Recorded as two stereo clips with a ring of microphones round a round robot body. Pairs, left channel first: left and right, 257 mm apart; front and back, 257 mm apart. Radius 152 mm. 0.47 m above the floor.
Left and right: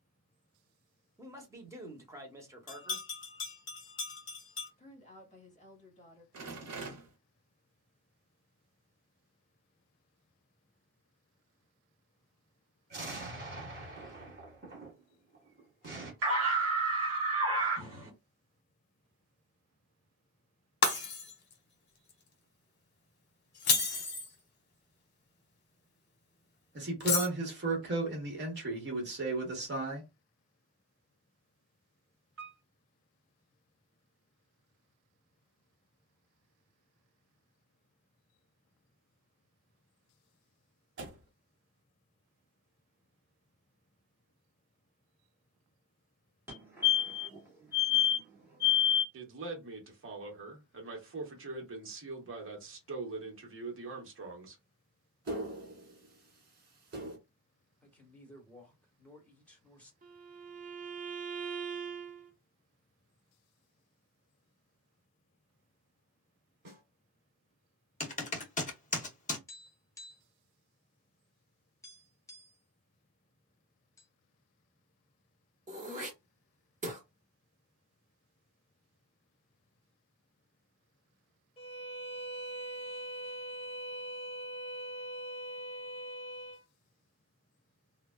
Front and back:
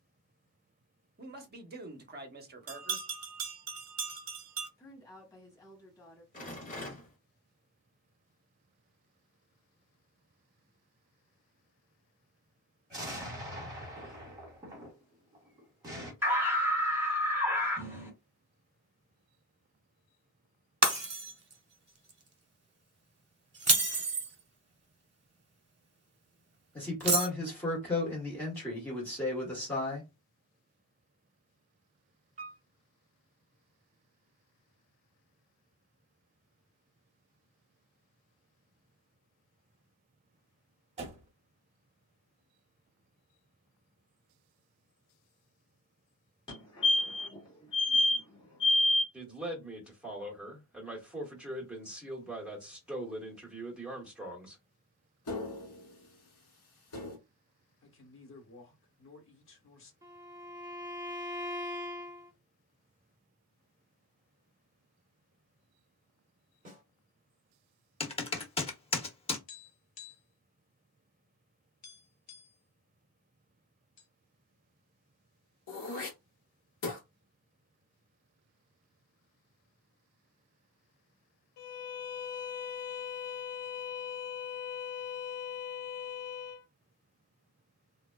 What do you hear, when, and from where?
1.2 s a man speaking: 160° right, 0.9 m
2.7 s a bell: 150° left, 0.8 m
4.8 s a woman speaking: 60° left, 1.3 m
6.3 s a rattle: 65° right, 1.0 m
12.9 s an explosion: 110° right, 1.7 m
16.2 s a scream: 100° right, 1.4 m
20.8 s breaking glass: 135° left, 0.9 m
26.8 s a man speaking: 80° right, 1.2 m
32.4 s a piano: 125° right, 1.4 m
41.0 s a door slam: 120° right, 0.8 m
46.5 s a fire alarm: 25° right, 1.7 m
49.1 s a man speaking: 95° right, 1.1 m
55.3 s tapping: 35° right, 1.1 m
57.8 s a man speaking: 5° left, 1.2 m
60.0 s a violin: 115° right, 0.9 m
66.7 s a snare drum: 125° right, 1.4 m
68.0 s typing on a keyboard: 50° left, 0.8 m
69.5 s tapping: 10° left, 0.7 m
75.7 s throat clearing: 30° right, 1.0 m
81.6 s a violin: 20° left, 0.6 m